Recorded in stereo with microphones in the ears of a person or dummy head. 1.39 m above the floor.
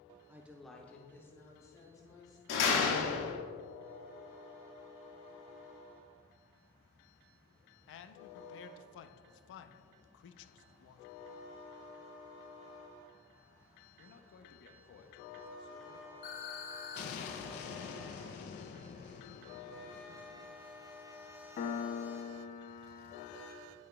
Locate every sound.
0.3 s a woman speaking: 20° right (ahead or behind), 0.7 m; by 2.4 s 20° left (ahead or behind), 2.5 m
2.5 s a door slam: 60° left (ahead or behind), 1.6 m
7.9 s a man speaking: 70° left (ahead or behind), 0.6 m
14.0 s a man speaking: 55° left (ahead or behind), 0.9 m
16.2 s an explosion: 35° left (ahead or behind), 0.6 m
21.6 s a piano: 45° left (ahead or behind), 0.7 m